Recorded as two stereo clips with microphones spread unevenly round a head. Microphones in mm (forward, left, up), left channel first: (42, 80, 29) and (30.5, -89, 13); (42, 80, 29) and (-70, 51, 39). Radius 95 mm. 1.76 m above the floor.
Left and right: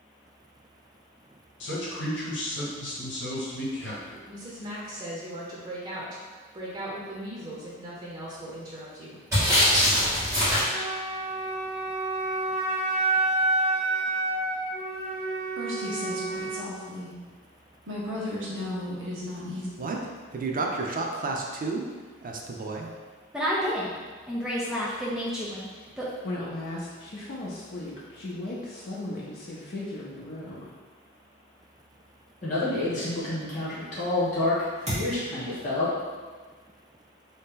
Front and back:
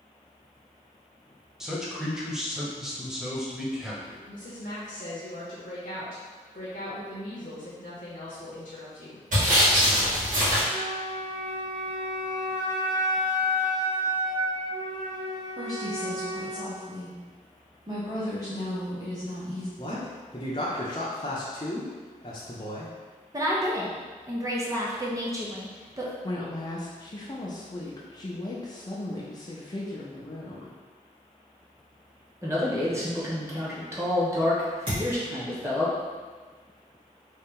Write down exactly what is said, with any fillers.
Such creatures sentence themselves to be captive. Missus Max says you are to break out. Break out with the measles if nothing else will interrupt you. First he says quite softly, "My brothers know it is not easy." "What? Have you dropped your shot class too?" asked the boy. "But I didn't," and Grace laughed good-naturedly. But when at last she fell asleep, she waked suddenly to see a figure in the room. Another day, the simpleton encountered a tall, dark, fierce kind of fellow.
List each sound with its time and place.
1.6 s a man speaking: 110° left, 1.1 m
4.3 s a woman speaking: 35° right, 0.7 m
9.3 s sawing: 170° right, 1.8 m
10.7 s a flute: 150° right, 1.3 m
15.6 s a woman speaking: 95° right, 1.0 m
19.8 s a man speaking: 50° right, 0.5 m
23.3 s a woman speaking: 170° left, 0.5 m
26.2 s a woman speaking: 70° left, 0.6 m
32.4 s a man speaking: 135° left, 1.4 m
34.9 s a thud: 145° right, 1.4 m